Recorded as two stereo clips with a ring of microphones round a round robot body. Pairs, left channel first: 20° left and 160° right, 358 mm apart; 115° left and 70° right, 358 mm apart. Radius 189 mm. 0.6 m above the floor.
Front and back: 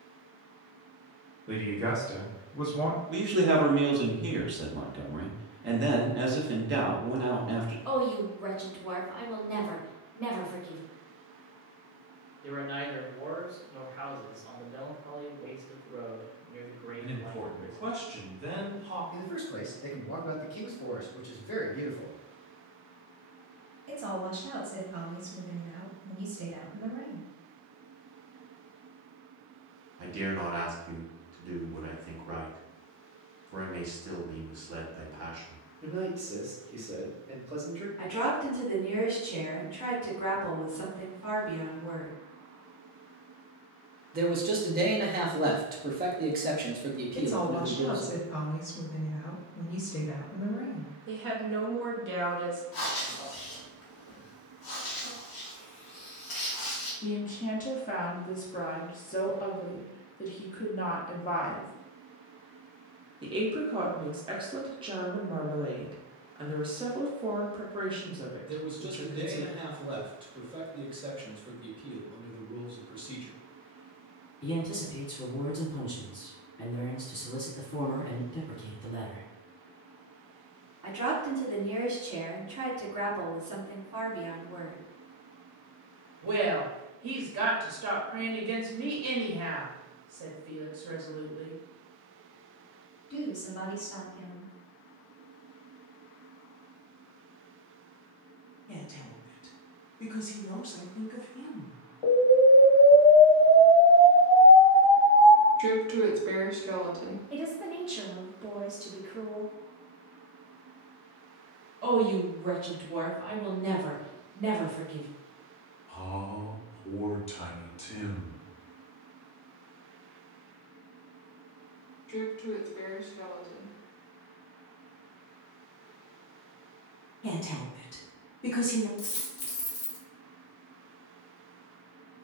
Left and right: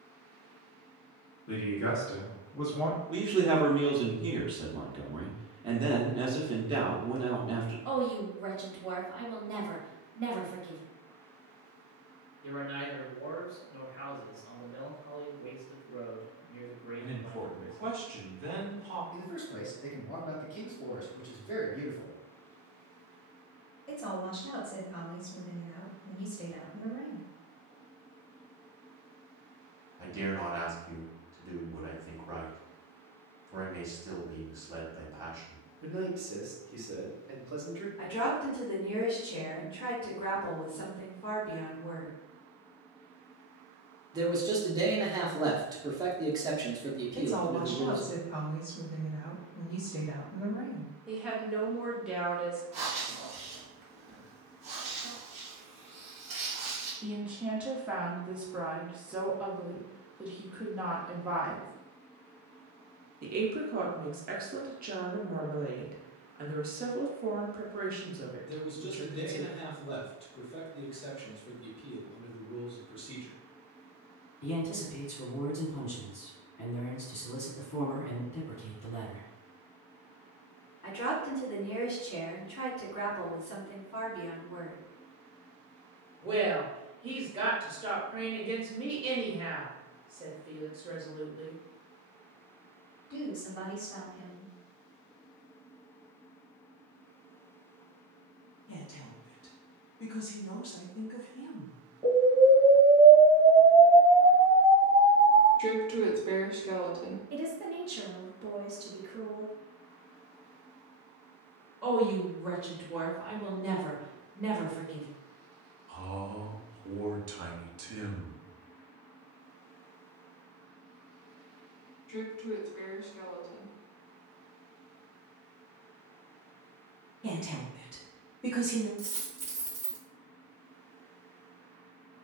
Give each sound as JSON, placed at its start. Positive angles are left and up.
{"t": 1.5, "sound": "a man speaking", "azimuth_deg": 135, "distance_m": 0.9}
{"t": 3.1, "sound": "a man speaking", "azimuth_deg": -130, "distance_m": 0.6}
{"t": 7.8, "sound": "a woman speaking", "azimuth_deg": -75, "distance_m": 0.8}
{"t": 12.4, "sound": "a man speaking", "azimuth_deg": 155, "distance_m": 1.6}
{"t": 17.0, "sound": "a man speaking", "azimuth_deg": -105, "distance_m": 1.2}
{"t": 19.1, "sound": "a man speaking", "azimuth_deg": 50, "distance_m": 1.1}
{"t": 23.9, "sound": "a woman speaking", "azimuth_deg": -175, "distance_m": 0.9}
{"t": 30.0, "sound": "a man speaking", "azimuth_deg": -145, "distance_m": 0.9}
{"t": 35.8, "sound": "a man speaking", "azimuth_deg": -95, "distance_m": 0.9}
{"t": 38.0, "sound": "a woman speaking", "azimuth_deg": 40, "distance_m": 1.3}
{"t": 44.1, "sound": "a man speaking", "azimuth_deg": -135, "distance_m": 0.6}
{"t": 47.1, "sound": "a woman speaking", "azimuth_deg": 60, "distance_m": 0.8}
{"t": 51.1, "sound": "a woman speaking", "azimuth_deg": -155, "distance_m": 0.7}
{"t": 52.7, "sound": "breathing", "azimuth_deg": 5, "distance_m": 0.8}
{"t": 57.0, "sound": "a woman speaking", "azimuth_deg": 15, "distance_m": 0.7}
{"t": 63.2, "sound": "a woman speaking", "azimuth_deg": -95, "distance_m": 0.6}
{"t": 68.5, "sound": "a man speaking", "azimuth_deg": 155, "distance_m": 0.9}
{"t": 74.4, "sound": "a man speaking", "azimuth_deg": 80, "distance_m": 1.9}
{"t": 80.8, "sound": "a woman speaking", "azimuth_deg": 135, "distance_m": 1.6}
{"t": 86.2, "sound": "a woman speaking", "azimuth_deg": -135, "distance_m": 0.7}
{"t": 93.1, "sound": "a woman speaking", "azimuth_deg": 80, "distance_m": 1.7}
{"t": 98.7, "sound": "a woman speaking", "azimuth_deg": 80, "distance_m": 0.7}
{"t": 102.0, "sound": "an explosion", "azimuth_deg": 5, "distance_m": 1.3}
{"t": 105.6, "sound": "a woman speaking", "azimuth_deg": -135, "distance_m": 0.7}
{"t": 107.3, "sound": "a woman speaking", "azimuth_deg": -70, "distance_m": 0.6}
{"t": 111.8, "sound": "a woman speaking", "azimuth_deg": -150, "distance_m": 0.9}
{"t": 115.9, "sound": "a man speaking", "azimuth_deg": -45, "distance_m": 0.7}
{"t": 122.1, "sound": "a woman speaking", "azimuth_deg": 80, "distance_m": 1.4}
{"t": 127.2, "sound": "a woman speaking", "azimuth_deg": 20, "distance_m": 1.1}
{"t": 129.0, "sound": "a dropped coin", "azimuth_deg": 15, "distance_m": 0.9}